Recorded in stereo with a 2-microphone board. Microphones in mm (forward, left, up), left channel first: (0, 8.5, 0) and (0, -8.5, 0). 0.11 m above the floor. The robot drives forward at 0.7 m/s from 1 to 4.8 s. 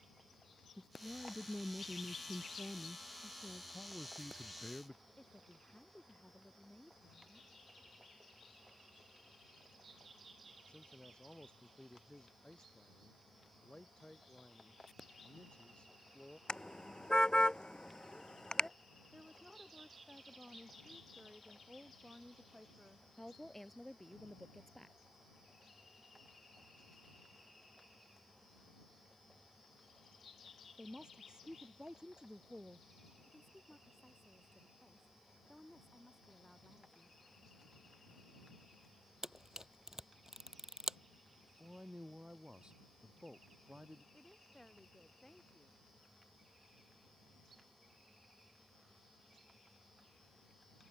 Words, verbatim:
Why did my mother make him promise? She thought, how was he to bear the... It would be handy to have a little maid here. Simpson has almost completed his ice climbing. Light tight lining, niches, floor. There was not a worse vagabond in Shrewsbury than old Barney the Piper. How will Anne's mother be when the book gets back? They must have scooped right into the hole. I can speak more precisely as to the place, though in this I must be allowed latitude. Well, I knew where I was. The boat glided... It is fairly good, thank you.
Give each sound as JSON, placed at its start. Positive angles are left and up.
{"t": 0.8, "sound": "a woman speaking", "side_deg": 35}
{"t": 3.7, "sound": "a man speaking", "side_deg": 45}
{"t": 5.2, "sound": "a woman speaking", "side_deg": 70}
{"t": 10.7, "sound": "a man speaking", "side_deg": 75}
{"t": 16.5, "sound": "a car horn", "side_deg": 60}
{"t": 19.1, "sound": "a woman speaking", "side_deg": -15}
{"t": 23.2, "sound": "a woman speaking", "side_deg": 15}
{"t": 30.8, "sound": "a woman speaking", "side_deg": -55}
{"t": 33.3, "sound": "a woman speaking", "side_deg": 5}
{"t": 39.2, "sound": "a camera shutter", "side_deg": -35}
{"t": 41.4, "sound": "a man speaking", "side_deg": -65}
{"t": 44.1, "sound": "a woman speaking", "side_deg": 40}